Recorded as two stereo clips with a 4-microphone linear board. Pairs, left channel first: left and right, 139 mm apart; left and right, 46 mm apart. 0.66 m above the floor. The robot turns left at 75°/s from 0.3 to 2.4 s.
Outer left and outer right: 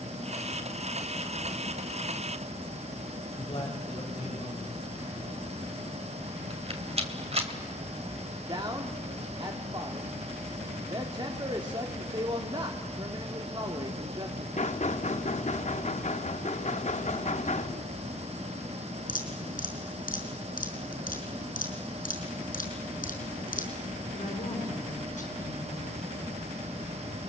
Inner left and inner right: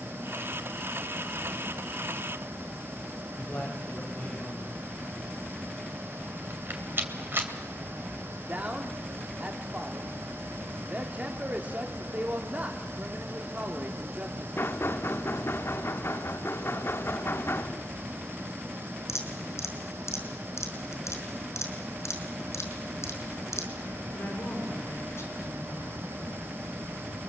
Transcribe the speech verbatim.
Down at five. Their temper is such that they will not permanently tolerate injustice.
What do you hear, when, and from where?
3.4 s a man speaking: 40° left (ahead or behind), 4 m
6.5 s a rattle: 50° right (ahead or behind), 2.5 m
8.5 s a man speaking: 35° right (ahead or behind), 1.5 m
14.6 s knocking: 60° left (ahead or behind), 0.8 m
19.1 s dripping: 80° left, 5 m
24.1 s a woman speaking: 60° left (ahead or behind), 7.5 m